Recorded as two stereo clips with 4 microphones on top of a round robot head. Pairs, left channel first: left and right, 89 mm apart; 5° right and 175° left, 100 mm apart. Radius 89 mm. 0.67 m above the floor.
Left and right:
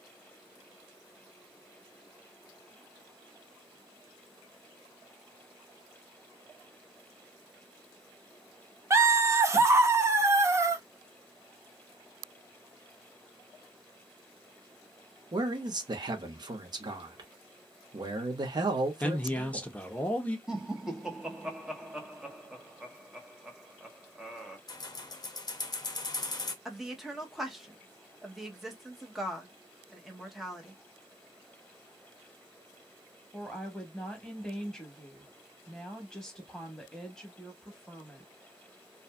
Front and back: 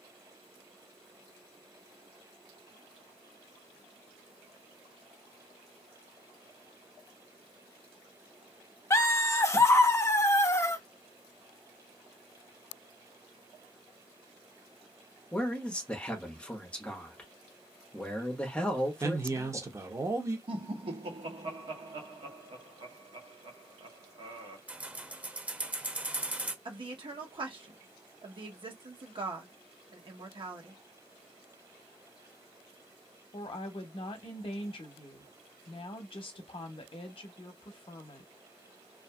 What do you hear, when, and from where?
8.9 s laughter: 55° right, 0.6 m
15.3 s a man speaking: 85° right, 0.9 m
19.0 s a man speaking: 150° left, 0.8 m
20.5 s laughter: 170° right, 1.1 m
24.7 s keys jangling: 100° left, 0.6 m
26.6 s a woman speaking: 175° right, 1.0 m
33.3 s a woman speaking: 10° left, 0.8 m